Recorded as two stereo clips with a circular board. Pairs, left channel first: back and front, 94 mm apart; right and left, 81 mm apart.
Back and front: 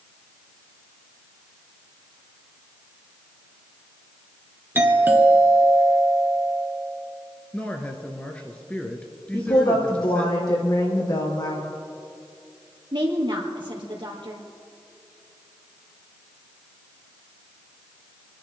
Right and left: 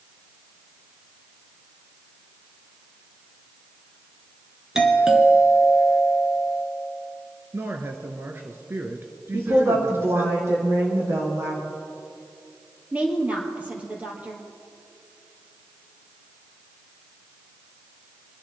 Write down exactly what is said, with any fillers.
Nor has the martial spirit He pulled deserted up the the blind and rang the bell loudly. Maybe not, assented the doctor.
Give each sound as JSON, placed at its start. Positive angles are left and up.
{"t": 4.8, "sound": "a doorbell", "azimuth_deg": 20, "distance_m": 1.7}
{"t": 7.5, "sound": "a woman speaking", "azimuth_deg": 115, "distance_m": 1.3}
{"t": 9.3, "sound": "a woman speaking", "azimuth_deg": 140, "distance_m": 5.0}
{"t": 12.9, "sound": "a woman speaking", "azimuth_deg": 20, "distance_m": 2.5}